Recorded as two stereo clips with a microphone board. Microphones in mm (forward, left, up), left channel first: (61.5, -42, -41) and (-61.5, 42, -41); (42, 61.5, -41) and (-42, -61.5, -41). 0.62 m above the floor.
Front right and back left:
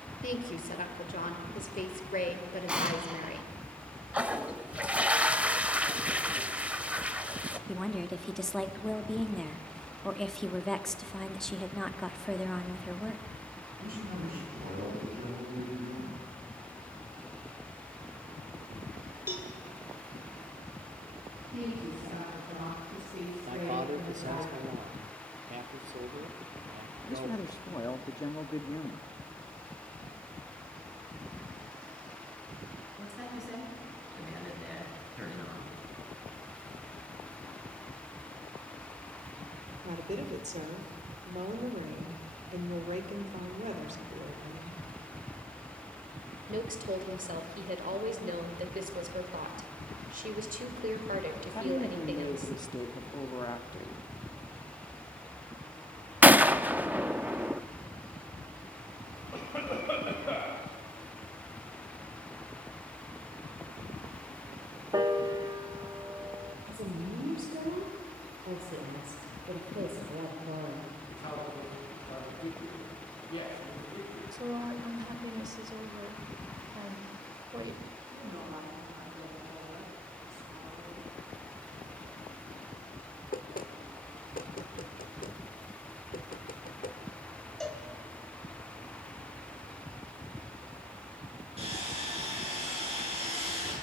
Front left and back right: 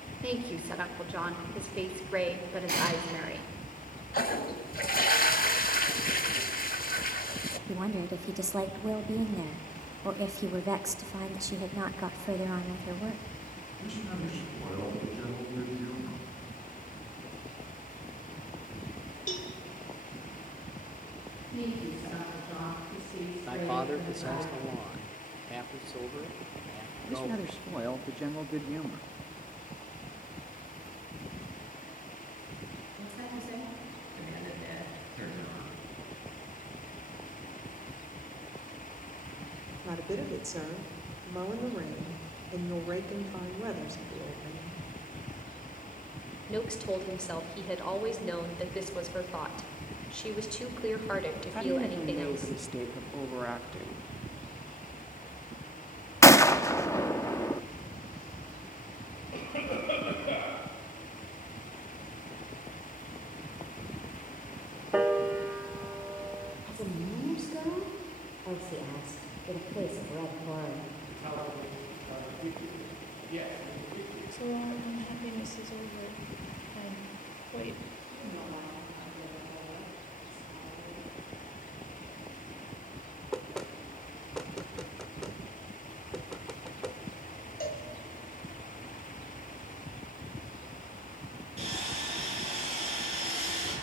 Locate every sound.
0.2 s a woman speaking: 45° right, 2.5 m
2.7 s an explosion: 130° right, 1.5 m
4.1 s a toilet flushing: 65° left, 0.8 m
7.7 s a woman speaking: 115° right, 0.9 m
13.8 s a man speaking: 145° left, 8 m
19.3 s a cowbell: 75° left, 2.5 m
21.5 s a woman speaking: 135° left, 9.5 m
23.5 s a man speaking: 150° left, 1.0 m
27.1 s a man speaking: 45° right, 0.6 m
33.0 s a man speaking: 125° right, 7 m
39.8 s a woman speaking: 170° left, 2 m
46.5 s a woman speaking: 140° left, 2 m
51.5 s a woman speaking: 30° right, 1.1 m
56.2 s a gunshot: 85° left, 0.5 m
59.3 s a cough: 45° left, 3 m
64.9 s a piano: 165° left, 1.1 m
66.7 s a woman speaking: 140° left, 2 m
71.1 s a man speaking: 85° right, 6.5 m
74.3 s a woman speaking: 85° left, 1.9 m
78.1 s a woman speaking: 140° right, 7.5 m
83.3 s knocking: 30° right, 1.1 m
87.6 s a cowbell: 50° left, 2.5 m
91.6 s sawing: 165° right, 8 m